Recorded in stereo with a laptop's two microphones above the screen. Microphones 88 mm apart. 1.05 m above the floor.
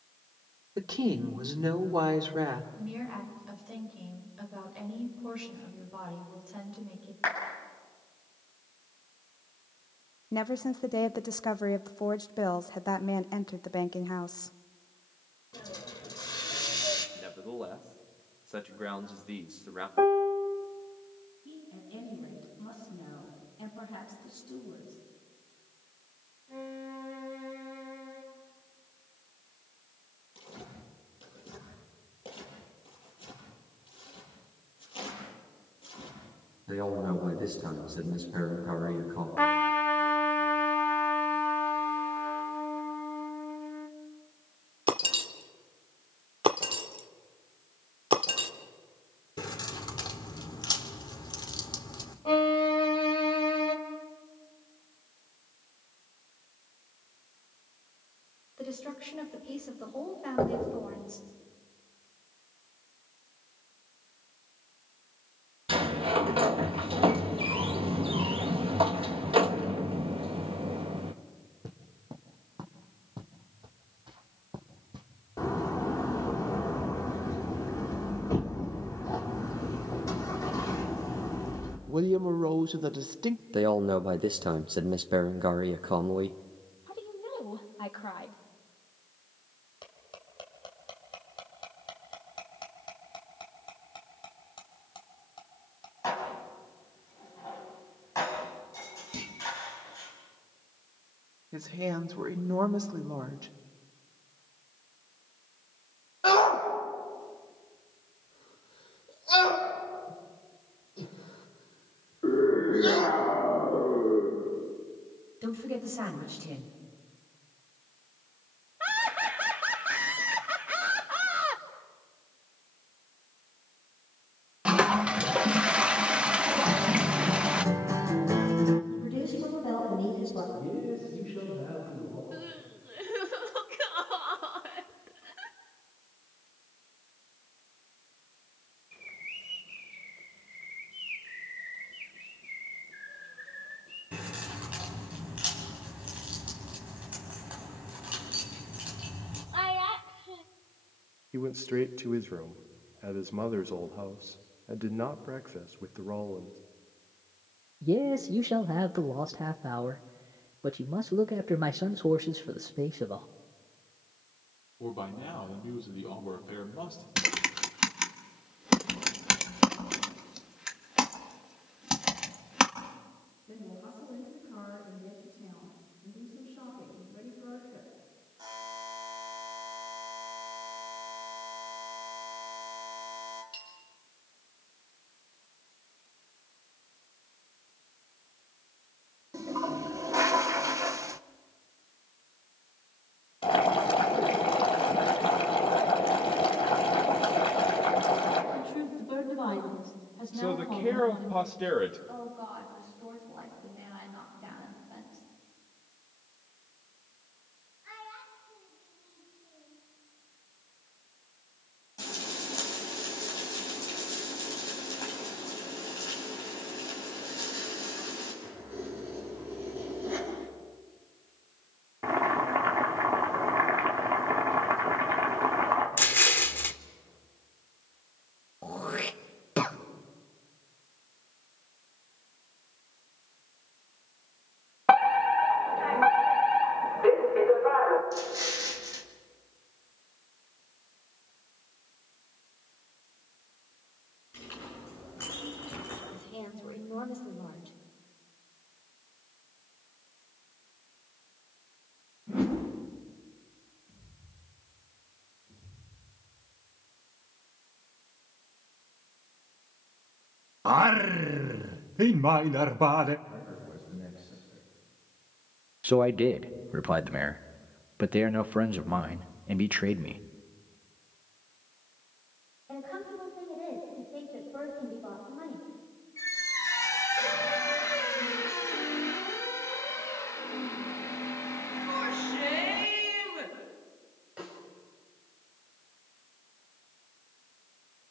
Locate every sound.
0.8 s a woman speaking: 45° right (ahead or behind), 2 m
2.8 s a woman speaking: 10° right (ahead or behind), 5.5 m
7.2 s a clap: 25° left (ahead or behind), 6.5 m
10.3 s a woman speaking: 45° left (ahead or behind), 0.7 m
15.5 s a hiss: 45° left (ahead or behind), 2 m
17.1 s a man speaking: 10° right (ahead or behind), 1.4 m
20.0 s a piano: 45° right (ahead or behind), 1.7 m
21.4 s a woman speaking: 60° left (ahead or behind), 8.5 m
26.5 s a violin: 25° right (ahead or behind), 7 m
30.4 s tearing paper: 65° left (ahead or behind), 9 m
36.7 s a man speaking: 50° right (ahead or behind), 7 m
39.4 s a trumpet: 20° left (ahead or behind), 1.2 m
44.9 s breaking glass: 70° right (ahead or behind), 1.2 m
49.4 s keys jangling: 50° left (ahead or behind), 1.9 m
52.2 s a violin: 75° left (ahead or behind), 2.5 m
58.6 s a woman speaking: 10° left (ahead or behind), 4 m
60.4 s knocking: 15° left (ahead or behind), 3.5 m
65.7 s a sliding door: 75° right (ahead or behind), 1.0 m
71.2 s footsteps: 40° right (ahead or behind), 2.5 m; by 75.1 s 50° right (ahead or behind), 2 m
75.4 s a door slam: 35° left (ahead or behind), 2 m
81.9 s a woman speaking: 55° right (ahead or behind), 0.6 m
83.5 s a man speaking: 60° right (ahead or behind), 0.6 m
86.9 s a woman speaking: 55° left (ahead or behind), 1.8 m
89.8 s cutlery clinking: 60° left (ahead or behind), 3 m
96.0 s dishes clattering: 35° left (ahead or behind), 5.5 m
99.1 s a clunk: 75° right (ahead or behind), 2 m
101.5 s a woman speaking: 45° right (ahead or behind), 1.8 m
106.2 s a shout: 75° left (ahead or behind), 3 m
112.2 s a scream: 60° left (ahead or behind), 3 m
115.4 s a woman speaking: 30° right (ahead or behind), 4.5 m
118.8 s laughter: 15° right (ahead or behind), 2.5 m
124.7 s a toilet flushing: 10° right (ahead or behind), 0.7 m
126.7 s a guitar: 30° right (ahead or behind), 1.1 m
128.9 s a woman speaking: 60° left (ahead or behind), 8 m
130.5 s a man speaking: 15° left (ahead or behind), 8.5 m
132.3 s crying: 20° right (ahead or behind), 2.5 m
138.9 s a bird: 5° right (ahead or behind), 3.5 m
144.1 s keys jangling: 15° right (ahead or behind), 4.5 m
149.5 s a child speaking: 80° right, 0.8 m
151.3 s a man speaking: 30° right (ahead or behind), 1.3 m
157.8 s a man speaking: 35° right (ahead or behind), 0.7 m
164.8 s a man speaking: 70° left (ahead or behind), 3 m
167.2 s typing on a keyboard: 10° right (ahead or behind), 0.8 m
173.5 s a woman speaking: 20° left (ahead or behind), 9.5 m
178.4 s a buzzer: 50° right (ahead or behind), 2.5 m
183.5 s a bell: 60° left (ahead or behind), 5 m
189.3 s a toilet flushing: 35° right (ahead or behind), 0.5 m
193.4 s boiling: 80° left, 4 m
198.5 s a woman speaking: 65° left (ahead or behind), 6.5 m
200.3 s a man speaking: 5° right (ahead or behind), 1.6 m
202.1 s a woman speaking: 30° right (ahead or behind), 6.5 m
207.8 s a child speaking: 20° right (ahead or behind), 9.5 m
212.0 s frying: 40° left (ahead or behind), 7 m
218.4 s keys jangling: 25° right (ahead or behind), 5.5 m
222.0 s boiling: 35° right (ahead or behind), 1.7 m
226.0 s an explosion: 20° left (ahead or behind), 0.7 m
228.6 s throat clearing: 15° left (ahead or behind), 0.8 m
234.9 s a fire alarm: centre (ahead or behind), 2.5 m
238.1 s an explosion: 40° right (ahead or behind), 2 m
244.3 s a clink: 25° left (ahead or behind), 9.5 m
246.1 s a woman speaking: 80° left, 4 m
252.3 s a whoosh: 20° right (ahead or behind), 8 m
253.9 s footsteps: 50° right (ahead or behind), 3.5 m; by 256.1 s 20° right (ahead or behind), 3 m
260.6 s singing: 45° right (ahead or behind), 0.5 m
263.3 s a man speaking: 10° right (ahead or behind), 5 m
265.8 s a man speaking: 15° right (ahead or behind), 0.9 m
272.7 s a woman speaking: 5° left (ahead or behind), 4.5 m
276.2 s a squeak: 30° left (ahead or behind), 1.1 m
281.9 s a shout: 25° right (ahead or behind), 8.5 m
284.4 s a snare drum: 15° right (ahead or behind), 6.5 m